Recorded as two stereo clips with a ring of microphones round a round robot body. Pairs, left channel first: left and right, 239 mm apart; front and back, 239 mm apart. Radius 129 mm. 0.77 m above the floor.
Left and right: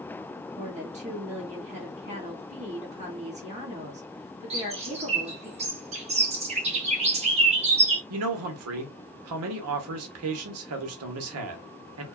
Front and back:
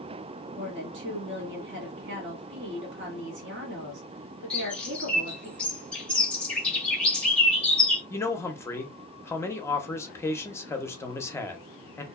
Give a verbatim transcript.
More than two million head of cattle feed upon these llanos, but they are capable of feeding. You know, Humphrey, how many offers Patience Heatherstone has had, and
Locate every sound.
0.6 s a woman speaking: 150° right, 1.6 m
4.5 s a bird: 80° right, 0.7 m
8.1 s a man speaking: 80° right, 0.7 m